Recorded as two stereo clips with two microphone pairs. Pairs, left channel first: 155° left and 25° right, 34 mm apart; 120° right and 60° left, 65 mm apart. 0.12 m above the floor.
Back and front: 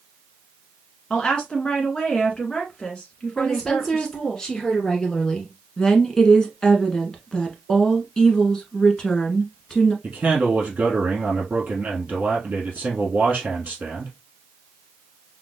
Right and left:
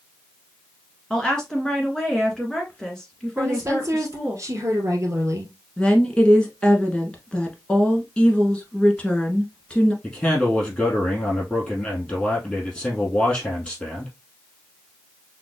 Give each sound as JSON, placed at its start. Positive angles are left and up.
{"t": 1.1, "sound": "a woman speaking", "azimuth_deg": 175, "distance_m": 1.5}
{"t": 3.4, "sound": "a woman speaking", "azimuth_deg": 80, "distance_m": 2.5}
{"t": 5.8, "sound": "a woman speaking", "azimuth_deg": -165, "distance_m": 1.1}
{"t": 10.0, "sound": "a man speaking", "azimuth_deg": -60, "distance_m": 3.0}